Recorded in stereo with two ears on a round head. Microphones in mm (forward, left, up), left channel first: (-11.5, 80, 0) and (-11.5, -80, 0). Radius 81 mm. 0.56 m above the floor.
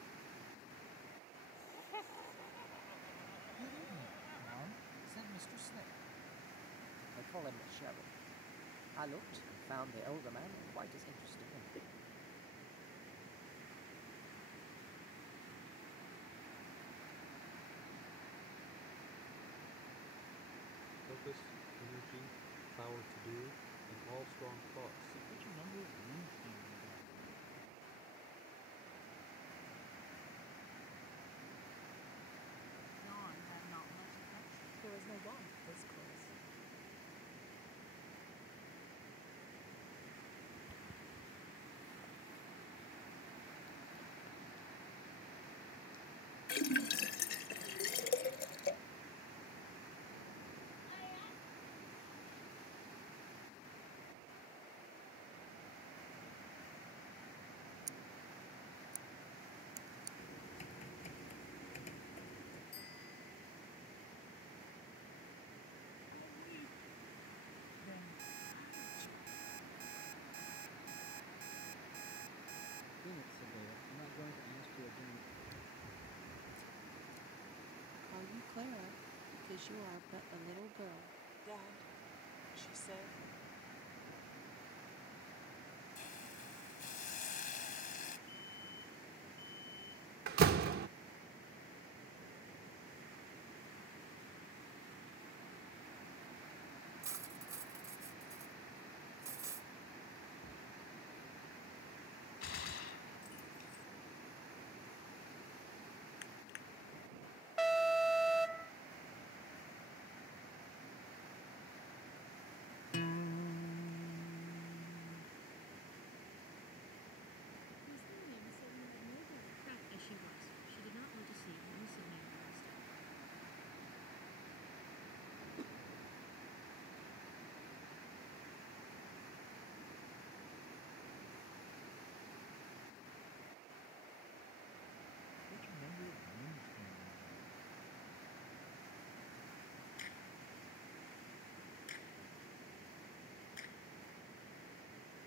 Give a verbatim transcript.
Good evening, ma'am, said Mister Snape. They call him Sherry. I looked and found the older man quite as interesting and big. Purpose, energy, power to do, and all strong thoughts. Such a number of rooms being involved. Dawn had not much affection. There was no warmth this close. Phoenix said there, I'm not going to ask you again. Call you Clara, because you are but a little girl. Dad, she said. She was. She did not want to see innocent man arrested. Such a number of rooms going on.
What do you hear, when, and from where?
1.6 s laughter: 20° left (ahead or behind); by 4.6 s 10° left (ahead or behind)
3.6 s a man speaking: 20° right (ahead or behind)
7.2 s a man speaking: 20° right (ahead or behind)
11.7 s a whoosh: 5° left (ahead or behind)
21.1 s a man speaking: centre (ahead or behind)
25.3 s a man speaking: 5° right (ahead or behind)
33.0 s a woman speaking: 20° left (ahead or behind)
34.8 s a woman speaking: 15° left (ahead or behind)
40.6 s footsteps: 10° right (ahead or behind); by 46.0 s 55° left (ahead or behind)
46.5 s a splash: 55° left (ahead or behind)
50.9 s a child speaking: 35° left (ahead or behind)
57.9 s scissors: 20° right (ahead or behind)
60.2 s typing on a keyboard: 40° left (ahead or behind)
62.7 s a bicycle bell: 65° left (ahead or behind)
66.1 s a woman speaking: 60° left (ahead or behind)
68.2 s an alarm clock: 50° right (ahead or behind)
73.0 s a man speaking: 30° left (ahead or behind)
75.3 s chewing: 15° left (ahead or behind)
77.9 s a woman speaking: 30° right (ahead or behind)
81.5 s a woman speaking: centre (ahead or behind)
86.0 s a hiss: 50° left (ahead or behind)
88.3 s a fire alarm: 60° left (ahead or behind)
90.3 s a door slam: 60° right (ahead or behind)
97.0 s cutlery clinking: 20° right (ahead or behind)
100.4 s a thud: 85° left
102.4 s a gunshot: 85° left
106.2 s crushing: 60° left (ahead or behind)
107.6 s an alarm: centre (ahead or behind)
112.9 s a guitar: 45° left (ahead or behind)
117.9 s a woman speaking: 70° left (ahead or behind)
119.7 s a woman speaking: 45° left (ahead or behind)
125.6 s a whoosh: 25° right (ahead or behind)
135.5 s a man speaking: 45° left (ahead or behind)
140.0 s a crack: 50° left (ahead or behind)